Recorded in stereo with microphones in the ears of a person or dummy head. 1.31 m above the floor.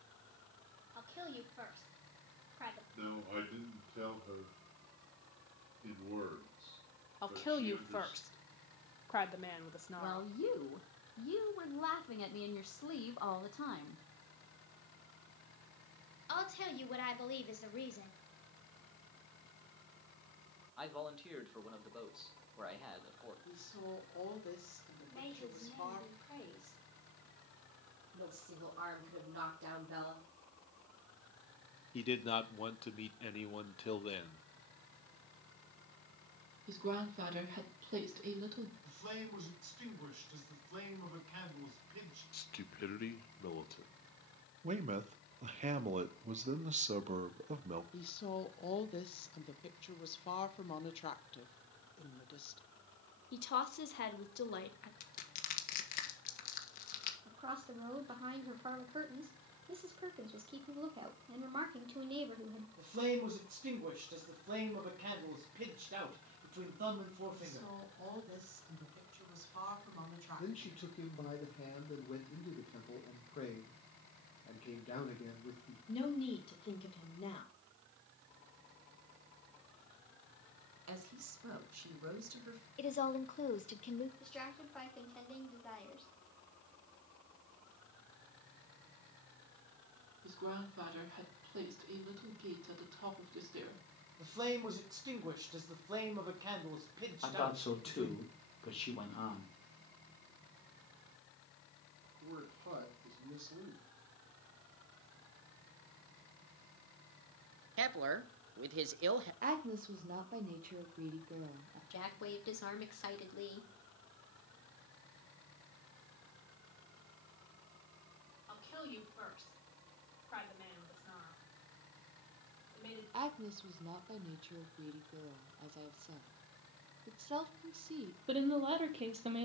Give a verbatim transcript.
I'll kill you first, cried the... No, I didn't tell her in words. I'll kill you first, cried the man with a snarl. Well, you. You were laughing at me in your sleeve all the time. I'll tell you what I believe is the reason. I volunteered for one of the boats, where I had a port. We saw all this, and the picture was far... May his name be praised. No single arm could have knocked down Bella. He did not want to meet anyone till then. His grandfather had placed a little... The flame was extinguished as the flame of a candle is pinched. Stupidity militant. Weymouth, a hamlet, was then the suburb of Milton. He saw all this, and the picture was far from unattractive in the distance. He tossed his head with delight. Across the road, behind her parlor curtains, Missus Perkins was keeping lookout and remarking to a neighbor who had... The flame was extinguished as the flame of a candle is pinched out between thumb and forefinger. Saw all this, and the picture was far from unattractive. Then she took him by the hand and went into the temple and prayed, and came down again with the... No need to think of him now. As he spoke, she rose to her... It is all enclosed and can move... Distracted by contending desires. His grandfather had placed a little gate at the top of the stair. The flame was extinguished as the flame of a candle is pinched out. I thought so too, but she went on. The word hut is misleading. Kepler, with his ill health... Agnes was not by nature a greedy girl. Jack waved his arm excitedly. I'll kill you first, cried the man with a snarl. It made it... Agnes was not by nature a greedy girl, as I have said. But self-conceit... But in the latter case, the man...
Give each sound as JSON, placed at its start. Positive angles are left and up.
{"t": 0.9, "sound": "a woman speaking", "side_deg": -15, "distance_m": 2.0}
{"t": 2.9, "sound": "a man speaking", "side_deg": -40, "distance_m": 1.4}
{"t": 7.2, "sound": "a woman speaking", "side_deg": 20, "distance_m": 0.7}
{"t": 10.0, "sound": "a woman speaking", "side_deg": 75, "distance_m": 0.8}
{"t": 16.3, "sound": "a woman speaking", "side_deg": 55, "distance_m": 1.6}
{"t": 20.8, "sound": "a man speaking", "side_deg": 0, "distance_m": 1.7}
{"t": 23.4, "sound": "a woman speaking", "side_deg": 70, "distance_m": 3.0}
{"t": 25.1, "sound": "a woman speaking", "side_deg": 25, "distance_m": 4.0}
{"t": 28.1, "sound": "a woman speaking", "side_deg": -60, "distance_m": 2.5}
{"t": 31.9, "sound": "a man speaking", "side_deg": 30, "distance_m": 0.6}
{"t": 36.7, "sound": "a woman speaking", "side_deg": -45, "distance_m": 1.5}
{"t": 38.8, "sound": "a man speaking", "side_deg": -85, "distance_m": 4.5}
{"t": 42.3, "sound": "a man speaking", "side_deg": 50, "distance_m": 0.6}
{"t": 44.6, "sound": "a man speaking", "side_deg": -30, "distance_m": 0.5}
{"t": 47.9, "sound": "a woman speaking", "side_deg": 30, "distance_m": 0.6}
{"t": 53.3, "sound": "a woman speaking", "side_deg": 55, "distance_m": 1.1}
{"t": 55.0, "sound": "crushing", "side_deg": 50, "distance_m": 1.6}
{"t": 57.2, "sound": "a woman speaking", "side_deg": -20, "distance_m": 1.4}
{"t": 62.8, "sound": "a man speaking", "side_deg": -45, "distance_m": 1.8}
{"t": 67.3, "sound": "a woman speaking", "side_deg": -80, "distance_m": 4.5}
{"t": 70.4, "sound": "a man speaking", "side_deg": 40, "distance_m": 1.5}
{"t": 75.9, "sound": "a woman speaking", "side_deg": 30, "distance_m": 1.5}
{"t": 80.9, "sound": "a woman speaking", "side_deg": -75, "distance_m": 1.4}
{"t": 82.8, "sound": "a woman speaking", "side_deg": 40, "distance_m": 0.9}
{"t": 84.2, "sound": "a woman speaking", "side_deg": 5, "distance_m": 2.5}
{"t": 90.2, "sound": "a woman speaking", "side_deg": -70, "distance_m": 3.0}
{"t": 94.2, "sound": "a man speaking", "side_deg": -15, "distance_m": 1.2}
{"t": 97.2, "sound": "a man speaking", "side_deg": 35, "distance_m": 2.0}
{"t": 102.2, "sound": "a man speaking", "side_deg": -60, "distance_m": 2.5}
{"t": 107.8, "sound": "a man speaking", "side_deg": -75, "distance_m": 0.7}
{"t": 109.4, "sound": "a woman speaking", "side_deg": -35, "distance_m": 0.8}
{"t": 111.9, "sound": "a woman speaking", "side_deg": 85, "distance_m": 1.7}
{"t": 118.5, "sound": "a woman speaking", "side_deg": 20, "distance_m": 4.0}
{"t": 123.1, "sound": "a woman speaking", "side_deg": -25, "distance_m": 0.7}
{"t": 128.3, "sound": "a woman speaking", "side_deg": -25, "distance_m": 1.1}